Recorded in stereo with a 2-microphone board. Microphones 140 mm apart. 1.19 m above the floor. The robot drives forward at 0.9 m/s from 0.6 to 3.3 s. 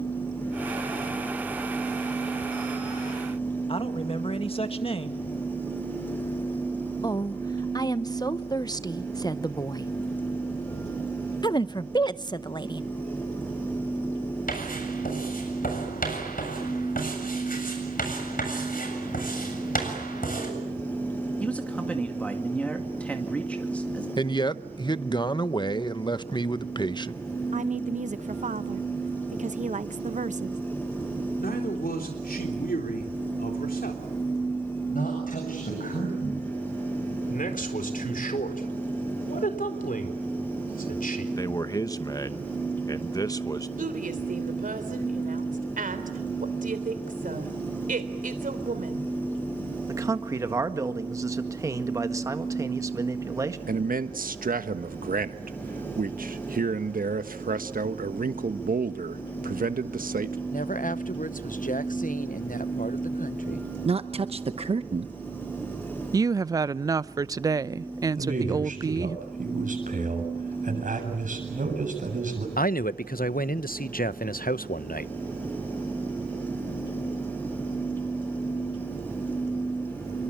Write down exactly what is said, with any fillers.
I don't remember any such name. Oh, I am so thirsty, said the boy. Heaven forbid, said the lady. He was accompanied by Mynheer Ten Breeches. And yet, he had gone away and left me with a patient. I made the music for Father, because he likes the verses. Neither was she weary of herself. Not touch the curtain. Next was too short. What a dumpling, said she. They were his men, and this was... Who do you see the person, he announced, and what do you think, sir? It, it's a woman. The concrete of our buildings is obtained by the simultaneous manipulation. An immense stratum of granite, which here and there thrust out a wrinkled boulder, prevented the sight. Never afterwards was Jack seen in that part of the country. Not touch the curtain. You have had enough for today, answered the old bee. He was pale, and Agnes noticed that his lips... I knew it because I went in to see Jeff in his house one night.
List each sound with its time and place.
3.7 s a man speaking: 40° left (ahead or behind), 1.9 m
7.0 s a woman speaking: 25° left (ahead or behind), 0.9 m
11.4 s a woman speaking: 30° left (ahead or behind), 0.6 m
14.5 s writing: 70° left (ahead or behind), 7.5 m
21.4 s a man speaking: 10° left (ahead or behind), 2.5 m
24.2 s a man speaking: 30° left (ahead or behind), 0.8 m
27.5 s a woman speaking: 55° right (ahead or behind), 0.9 m
31.4 s a man speaking: 80° left, 3.5 m
34.9 s a woman speaking: 70° left (ahead or behind), 7.5 m
37.3 s a man speaking: 70° left (ahead or behind), 4.5 m
41.4 s a man speaking: 25° left (ahead or behind), 1.1 m
43.8 s a woman speaking: 65° right (ahead or behind), 3.5 m
49.9 s a man speaking: 20° right (ahead or behind), 1.7 m
53.7 s a man speaking: 70° right (ahead or behind), 1.4 m
60.5 s a woman speaking: 65° left (ahead or behind), 0.9 m
63.9 s a woman speaking: 40° right (ahead or behind), 0.8 m
66.1 s a woman speaking: 25° right (ahead or behind), 0.5 m
68.2 s a man speaking: 60° right (ahead or behind), 8 m
72.6 s a man speaking: 75° left (ahead or behind), 0.7 m